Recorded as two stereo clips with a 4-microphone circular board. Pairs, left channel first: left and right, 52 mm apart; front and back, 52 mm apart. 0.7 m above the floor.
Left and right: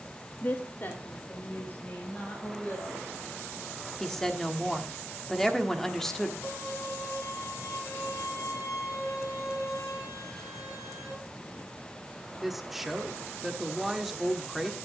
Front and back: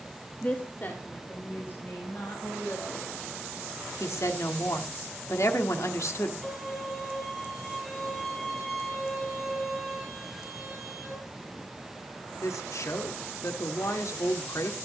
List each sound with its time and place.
0.4 s a woman speaking: 55° left, 0.8 m; by 3.1 s 40° left, 4.5 m
4.0 s a woman speaking: 10° left, 1.3 m
6.4 s a violin: 100° left, 6.5 m
12.4 s a woman speaking: 5° right, 1.3 m